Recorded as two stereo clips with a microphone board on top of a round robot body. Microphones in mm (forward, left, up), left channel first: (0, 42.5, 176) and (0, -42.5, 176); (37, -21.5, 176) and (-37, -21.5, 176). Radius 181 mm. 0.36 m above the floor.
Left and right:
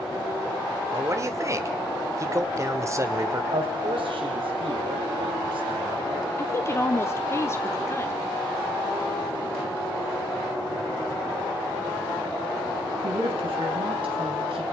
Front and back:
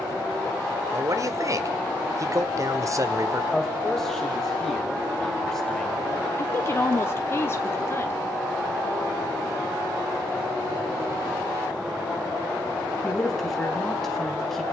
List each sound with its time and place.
0.9 s a man speaking: 140° right, 1.8 m
3.5 s a man speaking: 85° right, 2.5 m
6.4 s a woman speaking: 45° left, 1.3 m
13.0 s a woman speaking: 85° right, 4.5 m